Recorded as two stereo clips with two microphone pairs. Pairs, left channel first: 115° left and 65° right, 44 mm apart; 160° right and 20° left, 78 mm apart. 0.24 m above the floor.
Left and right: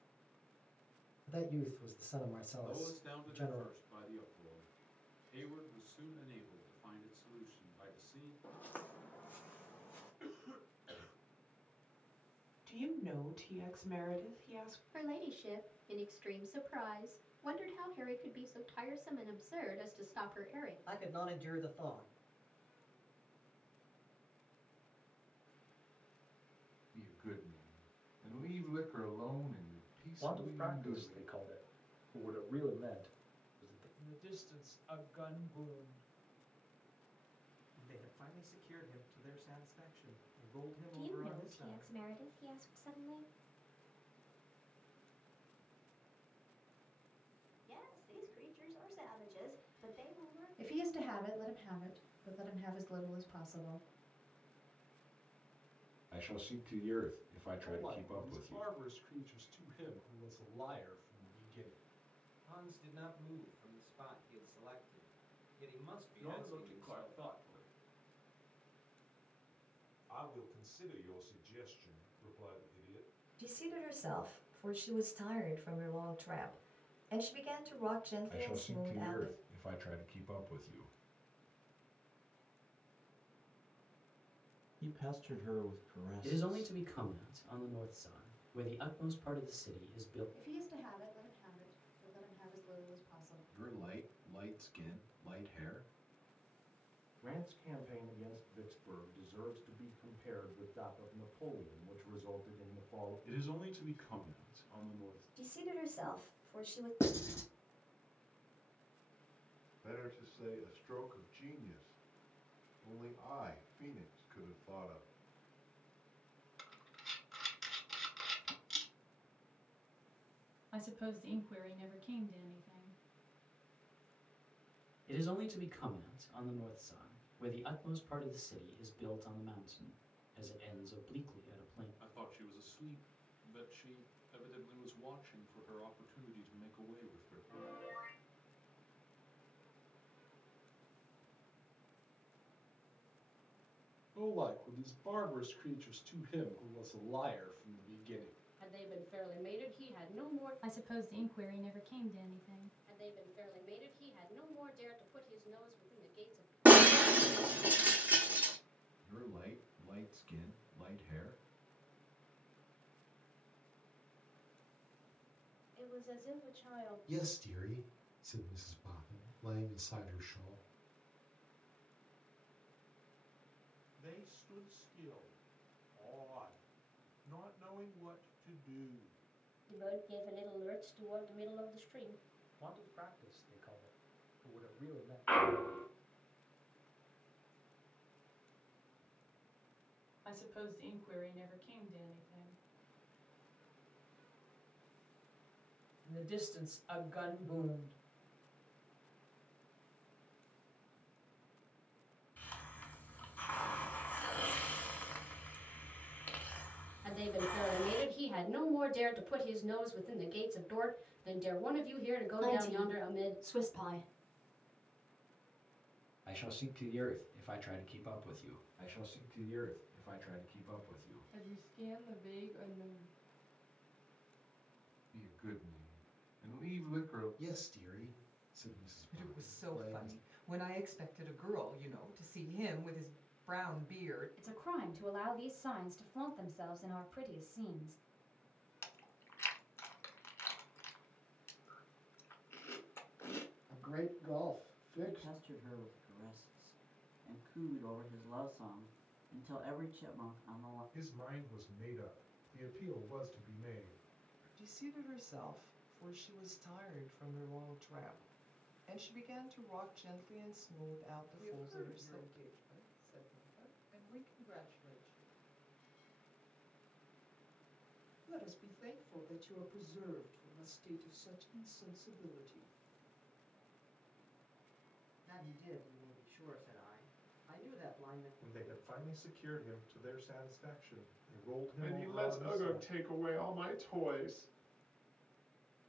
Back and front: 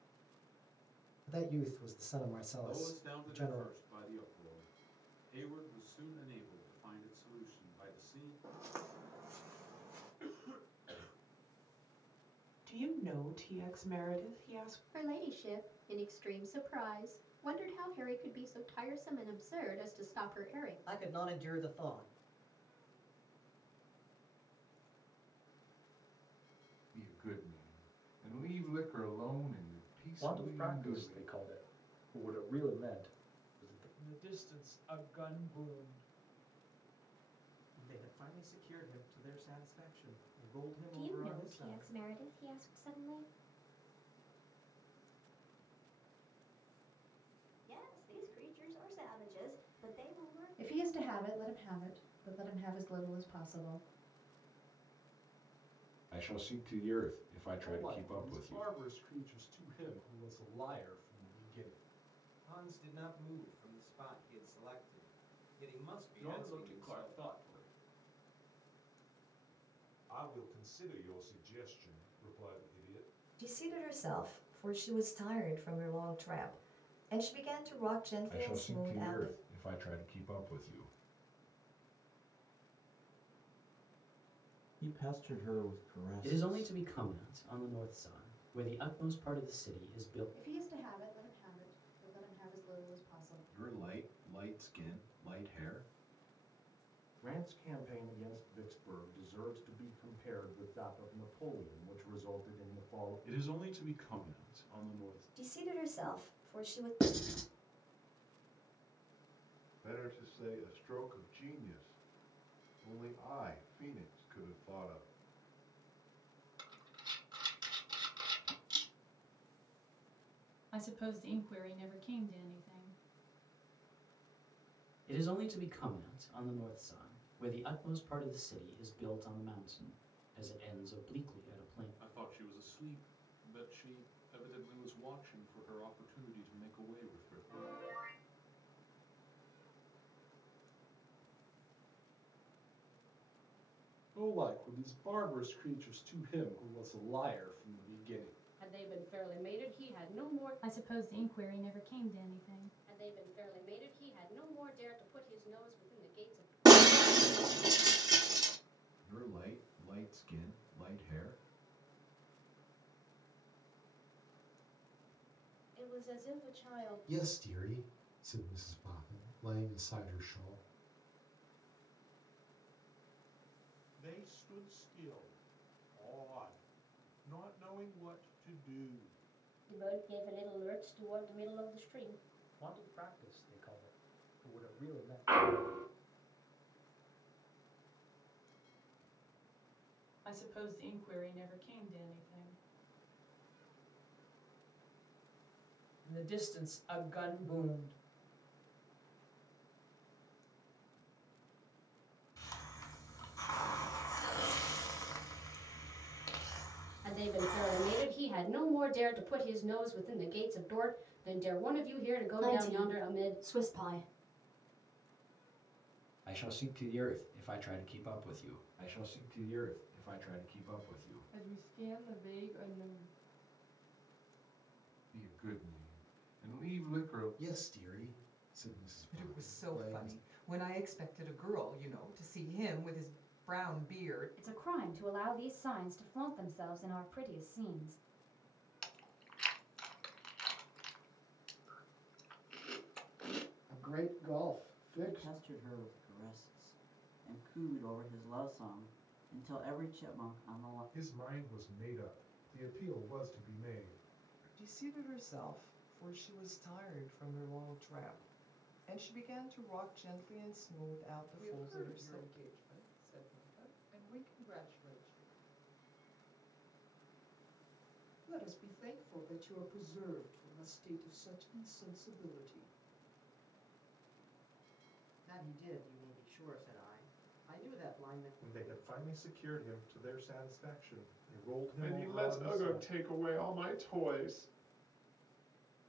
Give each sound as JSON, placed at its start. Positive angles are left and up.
{"t": 1.3, "sound": "a man speaking", "azimuth_deg": 120, "distance_m": 1.1}
{"t": 2.6, "sound": "a man speaking", "azimuth_deg": 60, "distance_m": 1.5}
{"t": 8.4, "sound": "footsteps", "azimuth_deg": 65, "distance_m": 0.6}
{"t": 10.2, "sound": "a cough", "azimuth_deg": 15, "distance_m": 1.5}
{"t": 12.7, "sound": "a woman speaking", "azimuth_deg": 40, "distance_m": 2.0}
{"t": 14.9, "sound": "a woman speaking", "azimuth_deg": 0, "distance_m": 1.2}
{"t": 20.9, "sound": "a man speaking", "azimuth_deg": 125, "distance_m": 1.1}
{"t": 26.9, "sound": "a man speaking", "azimuth_deg": 55, "distance_m": 1.2}
{"t": 30.2, "sound": "a man speaking", "azimuth_deg": -25, "distance_m": 1.1}
{"t": 34.0, "sound": "a woman speaking", "azimuth_deg": 15, "distance_m": 1.1}
{"t": 37.8, "sound": "a man speaking", "azimuth_deg": 35, "distance_m": 1.9}
{"t": 40.9, "sound": "a woman speaking", "azimuth_deg": 70, "distance_m": 1.1}
{"t": 47.7, "sound": "a woman speaking", "azimuth_deg": 25, "distance_m": 1.9}
{"t": 50.6, "sound": "a woman speaking", "azimuth_deg": 35, "distance_m": 1.3}
{"t": 56.1, "sound": "a man speaking", "azimuth_deg": -40, "distance_m": 1.5}
{"t": 57.6, "sound": "a man speaking", "azimuth_deg": 40, "distance_m": 2.0}
{"t": 62.5, "sound": "a man speaking", "azimuth_deg": -20, "distance_m": 1.4}
{"t": 66.2, "sound": "a man speaking", "azimuth_deg": -60, "distance_m": 1.4}
{"t": 70.1, "sound": "a man speaking", "azimuth_deg": 25, "distance_m": 1.8}
{"t": 73.4, "sound": "a woman speaking", "azimuth_deg": -25, "distance_m": 1.5}
{"t": 78.3, "sound": "a man speaking", "azimuth_deg": -175, "distance_m": 1.0}
{"t": 84.8, "sound": "a man speaking", "azimuth_deg": -140, "distance_m": 1.2}
{"t": 86.2, "sound": "a man speaking", "azimuth_deg": 25, "distance_m": 1.6}
{"t": 90.3, "sound": "a woman speaking", "azimuth_deg": 30, "distance_m": 1.6}
{"t": 93.5, "sound": "a man speaking", "azimuth_deg": 60, "distance_m": 1.5}
{"t": 97.2, "sound": "a man speaking", "azimuth_deg": -70, "distance_m": 1.5}
{"t": 103.2, "sound": "a man speaking", "azimuth_deg": 85, "distance_m": 1.2}
{"t": 105.4, "sound": "a woman speaking", "azimuth_deg": 100, "distance_m": 1.3}
{"t": 107.0, "sound": "writing", "azimuth_deg": 115, "distance_m": 0.9}
{"t": 109.8, "sound": "a man speaking", "azimuth_deg": 60, "distance_m": 1.7}
{"t": 116.6, "sound": "breathing", "azimuth_deg": 30, "distance_m": 0.9}
{"t": 120.7, "sound": "a woman speaking", "azimuth_deg": -70, "distance_m": 1.2}
{"t": 125.1, "sound": "a man speaking", "azimuth_deg": 70, "distance_m": 1.6}
{"t": 132.0, "sound": "a man speaking", "azimuth_deg": 60, "distance_m": 1.3}
{"t": 137.5, "sound": "a piano", "azimuth_deg": 70, "distance_m": 1.6}
{"t": 144.2, "sound": "a man speaking", "azimuth_deg": 55, "distance_m": 1.5}
{"t": 148.6, "sound": "a woman speaking", "azimuth_deg": 55, "distance_m": 1.0}
{"t": 150.6, "sound": "a woman speaking", "azimuth_deg": -160, "distance_m": 1.3}
{"t": 152.9, "sound": "a woman speaking", "azimuth_deg": 160, "distance_m": 1.0}
{"t": 156.7, "sound": "breaking glass", "azimuth_deg": -5, "distance_m": 0.8}
{"t": 159.0, "sound": "a man speaking", "azimuth_deg": -5, "distance_m": 1.6}
{"t": 165.8, "sound": "a woman speaking", "azimuth_deg": 105, "distance_m": 1.3}
{"t": 167.1, "sound": "a man speaking", "azimuth_deg": 35, "distance_m": 1.8}
{"t": 174.0, "sound": "a man speaking", "azimuth_deg": -30, "distance_m": 1.1}
{"t": 179.7, "sound": "a woman speaking", "azimuth_deg": 35, "distance_m": 1.1}
{"t": 182.6, "sound": "a man speaking", "azimuth_deg": -135, "distance_m": 0.9}
{"t": 185.3, "sound": "a clunk", "azimuth_deg": 65, "distance_m": 0.7}
{"t": 190.2, "sound": "a woman speaking", "azimuth_deg": 125, "distance_m": 1.1}
{"t": 196.1, "sound": "a woman speaking", "azimuth_deg": -70, "distance_m": 1.1}
{"t": 202.4, "sound": "a hiss", "azimuth_deg": 160, "distance_m": 0.6}
{"t": 207.0, "sound": "a woman speaking", "azimuth_deg": 15, "distance_m": 1.8}
{"t": 212.4, "sound": "a woman speaking", "azimuth_deg": 50, "distance_m": 2.5}
{"t": 216.3, "sound": "a man speaking", "azimuth_deg": 125, "distance_m": 0.9}
{"t": 218.8, "sound": "a man speaking", "azimuth_deg": 75, "distance_m": 1.9}
{"t": 221.3, "sound": "a woman speaking", "azimuth_deg": 40, "distance_m": 1.0}
{"t": 225.1, "sound": "a man speaking", "azimuth_deg": 65, "distance_m": 1.6}
{"t": 227.4, "sound": "a man speaking", "azimuth_deg": 40, "distance_m": 1.9}
{"t": 229.1, "sound": "a woman speaking", "azimuth_deg": -25, "distance_m": 1.5}
{"t": 234.4, "sound": "a woman speaking", "azimuth_deg": 40, "distance_m": 1.4}
{"t": 238.8, "sound": "chewing", "azimuth_deg": 115, "distance_m": 0.6}
{"t": 243.7, "sound": "a man speaking", "azimuth_deg": 60, "distance_m": 1.1}
{"t": 245.1, "sound": "a man speaking", "azimuth_deg": -25, "distance_m": 1.8}
{"t": 250.9, "sound": "a man speaking", "azimuth_deg": 15, "distance_m": 1.7}
{"t": 254.6, "sound": "a woman speaking", "azimuth_deg": -135, "distance_m": 1.0}
{"t": 261.4, "sound": "a woman speaking", "azimuth_deg": 80, "distance_m": 1.3}
{"t": 268.3, "sound": "a woman speaking", "azimuth_deg": 85, "distance_m": 1.3}
{"t": 275.3, "sound": "a man speaking", "azimuth_deg": -40, "distance_m": 1.4}
{"t": 278.4, "sound": "a man speaking", "azimuth_deg": 45, "distance_m": 1.4}
{"t": 281.8, "sound": "a man speaking", "azimuth_deg": 75, "distance_m": 1.6}